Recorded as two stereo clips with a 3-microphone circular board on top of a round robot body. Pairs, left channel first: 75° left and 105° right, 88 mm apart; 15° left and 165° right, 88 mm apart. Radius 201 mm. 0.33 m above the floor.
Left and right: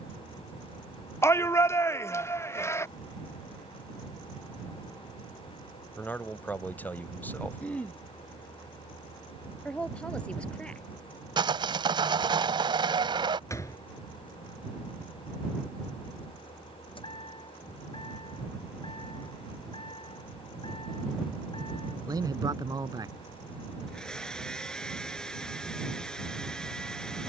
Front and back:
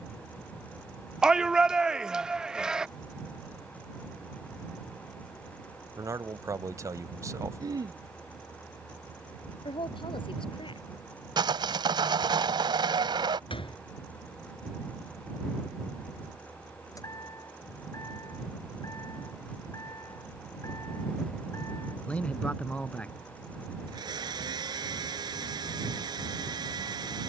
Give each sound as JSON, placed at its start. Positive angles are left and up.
{"t": 1.2, "sound": "a shout", "azimuth_deg": 115}
{"t": 6.0, "sound": "a man speaking", "azimuth_deg": 145}
{"t": 7.6, "sound": "throat clearing", "azimuth_deg": 150}
{"t": 9.7, "sound": "a woman speaking", "azimuth_deg": 0}
{"t": 11.4, "sound": "sawing", "azimuth_deg": -135}
{"t": 13.5, "sound": "a door slam", "azimuth_deg": 20}
{"t": 17.0, "sound": "a chime", "azimuth_deg": 65}
{"t": 22.1, "sound": "a man speaking", "azimuth_deg": -60}
{"t": 23.9, "sound": "a blender", "azimuth_deg": 160}